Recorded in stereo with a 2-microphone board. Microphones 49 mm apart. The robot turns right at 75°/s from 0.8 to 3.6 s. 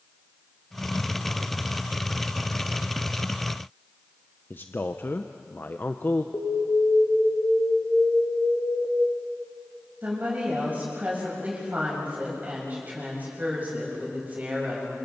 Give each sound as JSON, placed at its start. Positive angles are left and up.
{"t": 4.5, "sound": "a man speaking", "side_deg": 45, "distance_m": 0.7}
{"t": 6.3, "sound": "an alarm", "side_deg": 70, "distance_m": 3.0}
{"t": 10.0, "sound": "a woman speaking", "side_deg": -35, "distance_m": 7.0}